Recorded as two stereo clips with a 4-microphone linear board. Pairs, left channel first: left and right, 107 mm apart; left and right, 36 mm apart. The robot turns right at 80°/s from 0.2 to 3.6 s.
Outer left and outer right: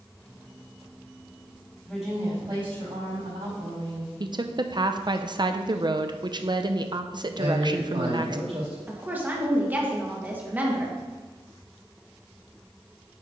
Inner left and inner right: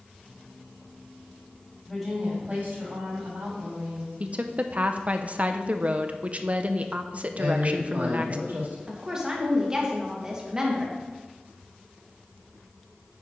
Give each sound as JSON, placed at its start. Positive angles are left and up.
{"t": 1.9, "sound": "a woman speaking", "azimuth_deg": 165, "distance_m": 4.5}
{"t": 4.2, "sound": "a woman speaking", "side_deg": -45, "distance_m": 0.7}
{"t": 7.4, "sound": "a man speaking", "side_deg": -80, "distance_m": 4.0}
{"t": 8.9, "sound": "a woman speaking", "side_deg": -20, "distance_m": 1.9}